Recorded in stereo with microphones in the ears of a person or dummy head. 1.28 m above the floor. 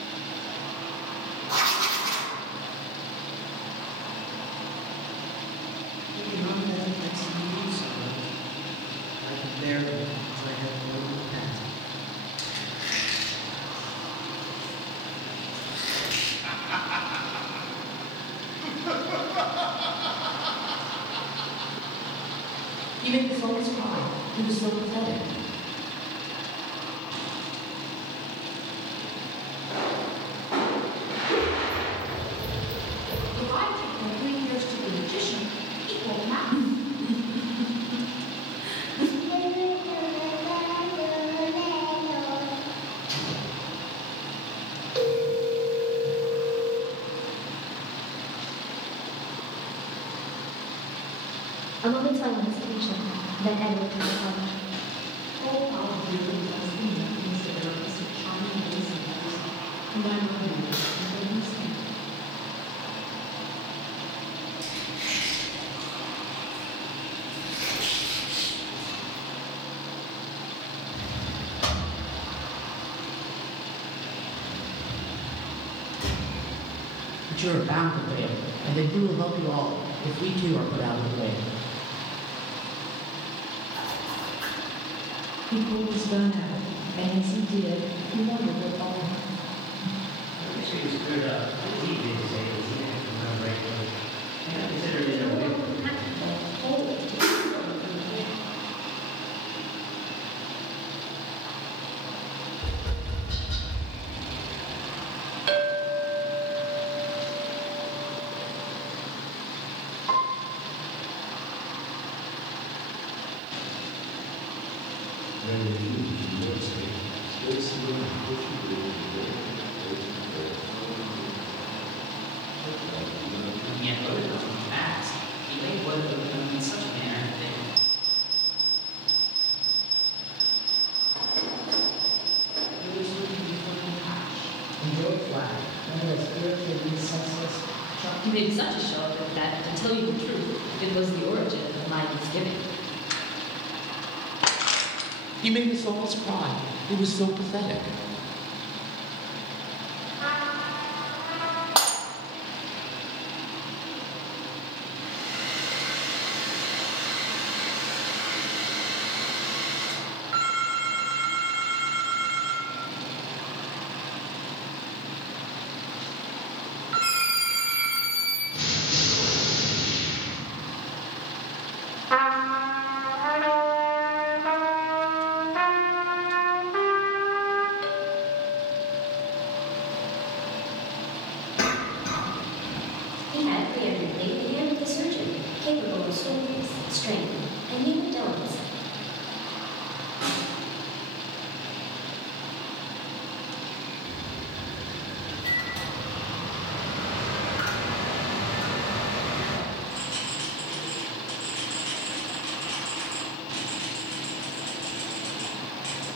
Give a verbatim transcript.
You made us always cry. He was so pathetic. If I take my three years to be a magician, it won't matter. A moment's silence finished, then Edward turned to Father. Oh, how beautiful was the meetings that are so charming and simple, and I love you, and I understand. But you are bound to fail, and then who will help you all if we too are put out of the way? People was burned out, and as he did, he wondered what all happened. I guess he was good up. It's easy to say that he didn't remember regularly. And I consider it a way. You made such a show of it that, to tell you the truth, it was the origin of my misgiving. He made us almost cry. It was so pathetic.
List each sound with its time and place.
1.5 s writing: 25° right (ahead or behind), 1.3 m
6.2 s a man speaking: 60° right (ahead or behind), 0.8 m
12.4 s a squeak: 40° left (ahead or behind), 0.8 m
16.4 s laughter: 10° right (ahead or behind), 0.8 m
23.0 s a woman speaking: 15° right (ahead or behind), 1.9 m
29.7 s a pop: 5° left (ahead or behind), 1.9 m
31.3 s scissors: 30° right (ahead or behind), 1.5 m
33.4 s a woman speaking: 20° right (ahead or behind), 1.5 m
36.5 s a giggle: 25° right (ahead or behind), 0.6 m
39.3 s singing: 20° left (ahead or behind), 1.7 m
43.1 s an explosion: 20° left (ahead or behind), 1.2 m
45.0 s a phone ringing: 15° right (ahead or behind), 1.8 m
51.8 s a woman speaking: centre (ahead or behind), 0.6 m
54.0 s a snare drum: 10° right (ahead or behind), 0.8 m
55.4 s a woman speaking: 20° right (ahead or behind), 1.8 m
60.7 s a gunshot: 10° left (ahead or behind), 0.6 m
64.6 s a squeak: 45° right (ahead or behind), 1.7 m
70.9 s a drawer: 30° left (ahead or behind), 0.9 m
77.3 s a woman speaking: 15° right (ahead or behind), 0.5 m
83.7 s a zipper: 5° right (ahead or behind), 1.6 m
85.5 s a woman speaking: 20° right (ahead or behind), 0.7 m
89.0 s a phone buzzing: 15° right (ahead or behind), 1.5 m
90.4 s a man speaking: 5° left (ahead or behind), 1.4 m
94.9 s a woman speaking: 60° right (ahead or behind), 0.9 m
97.2 s a whoosh: 15° right (ahead or behind), 1.9 m
102.6 s tapping: 30° left (ahead or behind), 1.2 m
105.5 s a clink: 65° right (ahead or behind), 1.2 m
110.1 s a piano: centre (ahead or behind), 1.1 m
115.4 s a man speaking: 45° left (ahead or behind), 1.0 m
118.2 s a man speaking: 35° right (ahead or behind), 1.0 m
123.6 s a man speaking: 20° right (ahead or behind), 1.8 m
127.8 s an alarm clock: 55° right (ahead or behind), 1.1 m
132.8 s a woman speaking: 25° left (ahead or behind), 0.9 m
134.8 s a man speaking: 35° right (ahead or behind), 0.7 m
138.2 s a woman speaking: 50° left (ahead or behind), 0.6 m
143.1 s crushing: 75° left (ahead or behind), 0.5 m
145.4 s a woman speaking: centre (ahead or behind), 0.7 m
150.2 s a trumpet: centre (ahead or behind), 1.7 m
151.8 s breaking glass: 10° right (ahead or behind), 1.8 m
155.0 s a hair dryer: 5° right (ahead or behind), 1.1 m
160.3 s a phone ringing: 25° right (ahead or behind), 0.5 m
167.0 s a scream: 5° left (ahead or behind), 1.9 m
168.5 s an explosion: 30° left (ahead or behind), 0.9 m
172.1 s a trumpet: centre (ahead or behind), 0.7 m
177.8 s a clink: 60° left (ahead or behind), 0.6 m
181.6 s a cough: 70° left (ahead or behind), 1.0 m
183.3 s a woman speaking: 25° right (ahead or behind), 1.9 m
190.2 s a snare drum: 55° right (ahead or behind), 1.1 m
194.0 s a microwave: 30° left (ahead or behind), 1.4 m
199.9 s a bell: 20° left (ahead or behind), 1.0 m